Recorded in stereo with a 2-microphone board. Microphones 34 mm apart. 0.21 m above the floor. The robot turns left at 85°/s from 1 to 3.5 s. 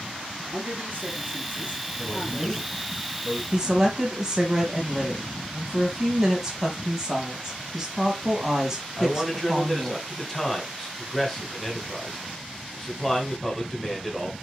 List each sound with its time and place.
0.5 s a man speaking: 80° right, 3 m; by 2.6 s 140° left, 3 m
2.0 s a man speaking: 140° left, 2 m; by 3.4 s 20° left, 2 m
3.5 s a woman speaking: 20° right (ahead or behind), 1.1 m
9.0 s a man speaking: 5° left (ahead or behind), 1.4 m